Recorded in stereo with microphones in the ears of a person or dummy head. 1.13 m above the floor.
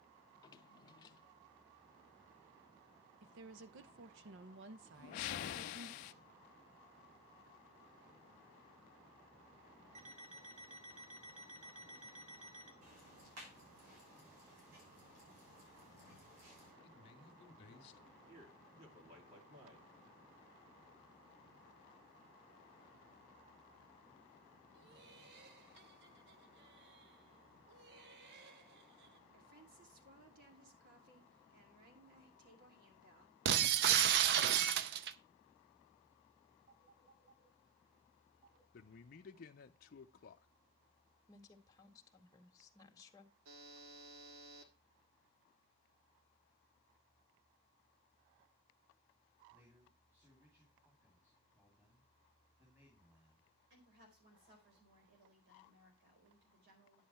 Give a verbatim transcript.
If there is a good fortune on one side, here, you have a light like mine. Francis swallowed down his coffee and rang the table handbell. Then we meet again at two o'clock. Miriam pounced on her snatched rope. Later, Sir Richard Hawkins called them the Maidenland. And perhaps one suffers more in Italy than America, owing to the general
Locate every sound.
0.3 s a drawer: 25° left (ahead or behind), 0.9 m
3.2 s a woman speaking: 65° right (ahead or behind), 0.8 m
4.9 s a whoosh: 45° left (ahead or behind), 0.5 m
9.9 s an alarm clock: 45° right (ahead or behind), 1.3 m
12.8 s ticking: 75° right (ahead or behind), 6 m
16.8 s a man speaking: 40° left (ahead or behind), 2.0 m
18.3 s a man speaking: 35° right (ahead or behind), 2.5 m
24.7 s laughter: 60° right (ahead or behind), 1.4 m
29.3 s a woman speaking: 50° right (ahead or behind), 3 m
33.5 s breaking glass: 60° right (ahead or behind), 0.6 m
36.7 s a phone ringing: 60° right (ahead or behind), 5.5 m
38.7 s a man speaking: 50° left (ahead or behind), 0.6 m
41.3 s a woman speaking: 25° left (ahead or behind), 1.8 m
43.5 s a buzzer: 80° right, 1.8 m
49.5 s a man speaking: 15° right (ahead or behind), 3 m
53.7 s a woman speaking: 70° right (ahead or behind), 4.5 m